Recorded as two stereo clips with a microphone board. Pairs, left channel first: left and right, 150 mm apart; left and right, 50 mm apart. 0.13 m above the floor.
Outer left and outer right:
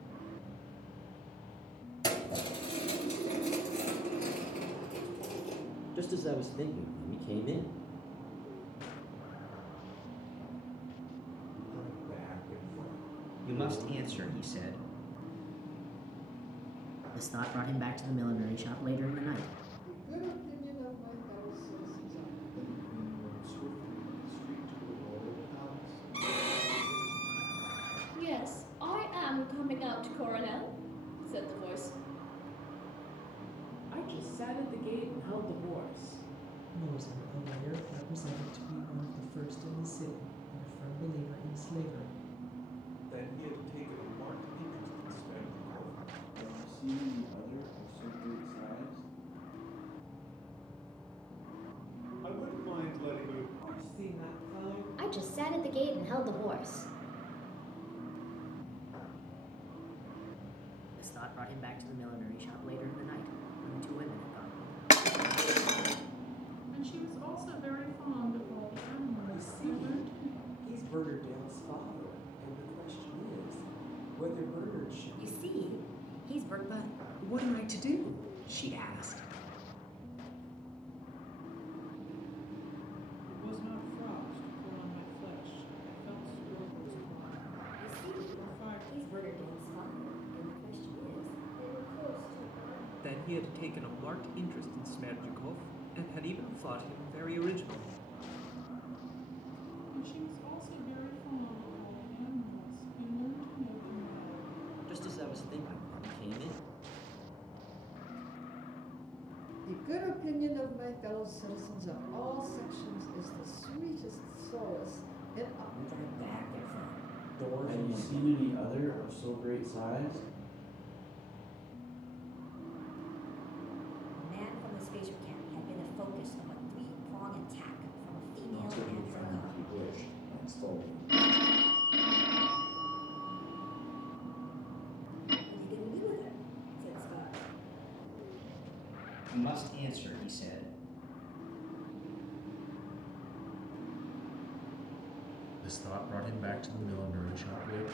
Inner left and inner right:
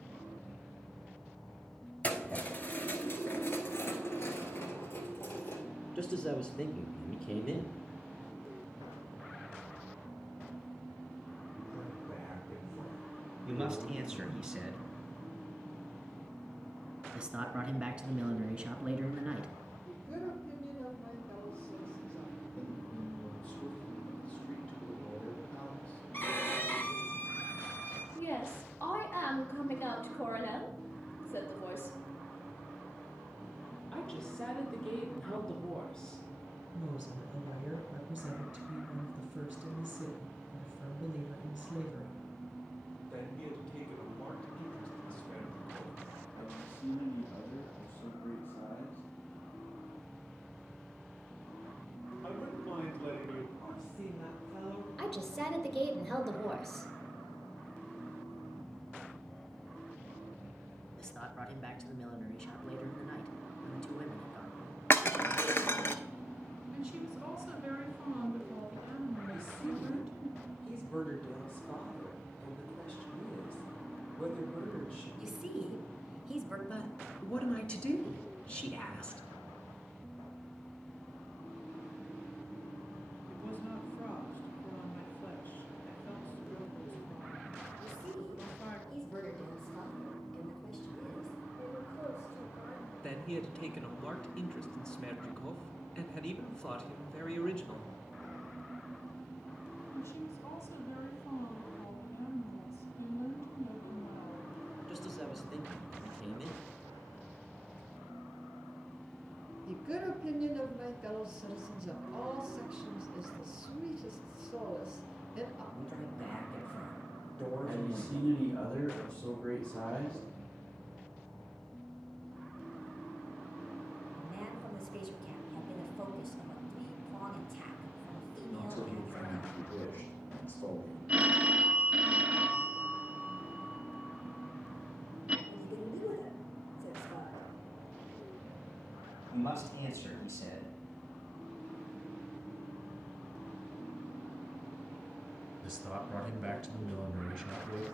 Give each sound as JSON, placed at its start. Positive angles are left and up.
{"t": 2.0, "sound": "keys jangling", "side_deg": 30, "distance_m": 1.3}
{"t": 6.0, "sound": "a man speaking", "side_deg": 20, "distance_m": 1.3}
{"t": 11.5, "sound": "a man speaking", "side_deg": -10, "distance_m": 5.0}
{"t": 13.4, "sound": "a man speaking", "side_deg": -15, "distance_m": 2.5}
{"t": 17.1, "sound": "a man speaking", "side_deg": -20, "distance_m": 1.1}
{"t": 19.9, "sound": "a woman speaking", "side_deg": 25, "distance_m": 3.0}
{"t": 22.6, "sound": "a man speaking", "side_deg": 20, "distance_m": 4.5}
{"t": 26.1, "sound": "a violin", "side_deg": 40, "distance_m": 1.0}
{"t": 28.1, "sound": "a woman speaking", "side_deg": 55, "distance_m": 2.5}
{"t": 33.9, "sound": "a woman speaking", "side_deg": 15, "distance_m": 1.6}
{"t": 36.7, "sound": "a woman speaking", "side_deg": -5, "distance_m": 2.0}
{"t": 43.1, "sound": "a man speaking", "side_deg": 15, "distance_m": 4.0}
{"t": 46.4, "sound": "a man speaking", "side_deg": 50, "distance_m": 1.6}
{"t": 52.2, "sound": "a man speaking", "side_deg": 30, "distance_m": 4.0}
{"t": 53.6, "sound": "a woman speaking", "side_deg": 10, "distance_m": 3.0}
{"t": 55.0, "sound": "a woman speaking", "side_deg": 5, "distance_m": 1.9}
{"t": 61.0, "sound": "a man speaking", "side_deg": 15, "distance_m": 1.1}
{"t": 64.9, "sound": "breaking glass", "side_deg": 55, "distance_m": 0.6}
{"t": 66.7, "sound": "a woman speaking", "side_deg": -5, "distance_m": 1.4}
{"t": 69.3, "sound": "a woman speaking", "side_deg": 15, "distance_m": 5.0}
{"t": 75.2, "sound": "a woman speaking", "side_deg": -5, "distance_m": 1.1}
{"t": 76.7, "sound": "a woman speaking", "side_deg": 20, "distance_m": 1.3}
{"t": 83.3, "sound": "a woman speaking", "side_deg": 35, "distance_m": 2.0}
{"t": 87.8, "sound": "a woman speaking", "side_deg": 10, "distance_m": 2.5}
{"t": 91.6, "sound": "a woman speaking", "side_deg": 40, "distance_m": 2.0}
{"t": 93.0, "sound": "a man speaking", "side_deg": 15, "distance_m": 1.1}
{"t": 99.9, "sound": "a woman speaking", "side_deg": 65, "distance_m": 2.5}
{"t": 104.9, "sound": "a man speaking", "side_deg": 0, "distance_m": 1.0}
{"t": 109.7, "sound": "a woman speaking", "side_deg": -15, "distance_m": 2.0}
{"t": 115.7, "sound": "a man speaking", "side_deg": 20, "distance_m": 5.0}
{"t": 117.7, "sound": "a man speaking", "side_deg": 15, "distance_m": 5.0}
{"t": 124.2, "sound": "a woman speaking", "side_deg": 0, "distance_m": 2.5}
{"t": 128.5, "sound": "a man speaking", "side_deg": 35, "distance_m": 5.0}
{"t": 131.1, "sound": "a phone ringing", "side_deg": -25, "distance_m": 0.9}
{"t": 135.5, "sound": "a woman speaking", "side_deg": 70, "distance_m": 4.5}
{"t": 139.3, "sound": "a man speaking", "side_deg": 70, "distance_m": 3.5}
{"t": 145.6, "sound": "a man speaking", "side_deg": 5, "distance_m": 1.6}